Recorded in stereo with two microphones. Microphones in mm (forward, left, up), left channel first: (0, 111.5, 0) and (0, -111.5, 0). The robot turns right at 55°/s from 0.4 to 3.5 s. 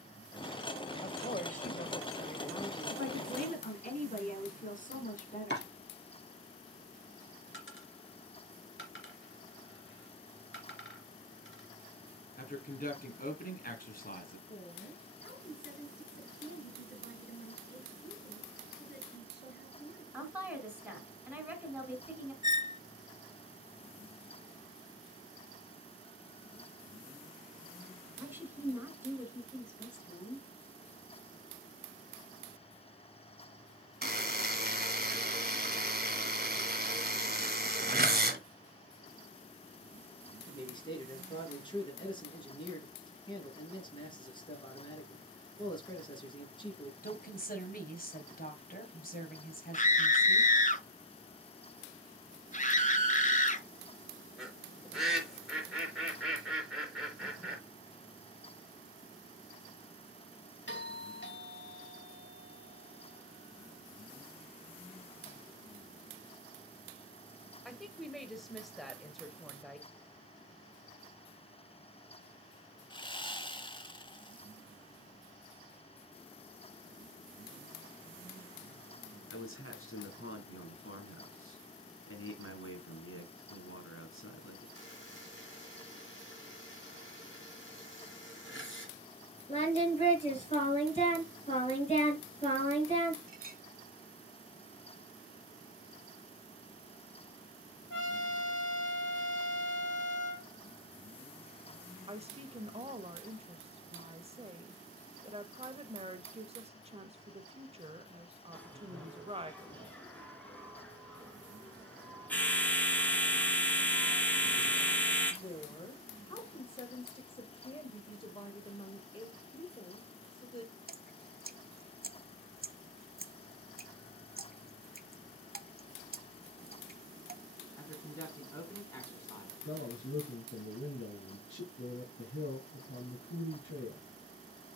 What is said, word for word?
Of course, she does it for you. If I could blame it on anybody, I would feel so much better. After conducting opening exercises. I'll fire this stuff, and I reckon they'll be picking up. Why should he not do what he thinks best for him? It may be stated and probably true that Edison engineered to handle immense masses of stuff automatically. Well, his predecessors chiefly. Don't consider me, said the doctor, observing his hesitancy. I think we may dismiss that, answered Thorndyke. I was hatched in the pond beyond the farmhouse, and ate my way from the egg to the water outside like it. London Bridge is falling down, falling down, falling down. I speak in all our interests when I say that our private marriage gives us a chance for the future as opportunities arrive. Or, how can seven sticks of candy be divided among eight people so that... After conducting opening exercise, Bella was looking from the window when Chip ran up the hill upon the Cooney Trail.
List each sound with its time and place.
1.0 s a woman speaking: 50° left, 1.7 m; by 3.6 s 175° right, 1.7 m
2.9 s a woman speaking: 110° left, 3 m; by 5.7 s 140° left, 3 m
5.5 s chopping: 50° left (ahead or behind), 3 m
7.5 s a dropped coin: 60° left (ahead or behind), 2.5 m
12.4 s a woman speaking: 40° left (ahead or behind), 2.5 m
14.5 s a woman speaking: 45° left (ahead or behind), 5 m
20.1 s a woman speaking: 10° right (ahead or behind), 2.5 m
22.4 s a squeak: 35° left (ahead or behind), 0.5 m
28.2 s a woman speaking: 10° right (ahead or behind), 3 m
34.0 s a buzzer: 45° right (ahead or behind), 1.7 m
40.5 s a man speaking: 20° left (ahead or behind), 3.5 m
47.0 s a woman speaking: 40° left (ahead or behind), 2 m
49.7 s a scream: 35° left (ahead or behind), 1.2 m
54.4 s a bird: centre (ahead or behind), 4.5 m
60.7 s a doorbell: 55° left (ahead or behind), 3.5 m
67.7 s a woman speaking: centre (ahead or behind), 1.0 m
72.9 s sawing: 20° left (ahead or behind), 0.6 m
79.3 s a man speaking: 70° left (ahead or behind), 2.5 m
84.8 s a buzzer: 55° left (ahead or behind), 3.5 m
89.5 s singing: 30° left (ahead or behind), 5 m
93.3 s a clink: 40° right (ahead or behind), 1.3 m
97.9 s a trumpet: 55° left (ahead or behind), 4 m
102.1 s a woman speaking: 25° right (ahead or behind), 1.0 m
108.5 s a bell: 5° left (ahead or behind), 1.8 m
115.4 s a woman speaking: 25° left (ahead or behind), 1.4 m
120.9 s dripping: 45° right (ahead or behind), 0.6 m
127.8 s a woman speaking: 15° left (ahead or behind), 2.5 m
129.6 s a man speaking: 60° left (ahead or behind), 2.5 m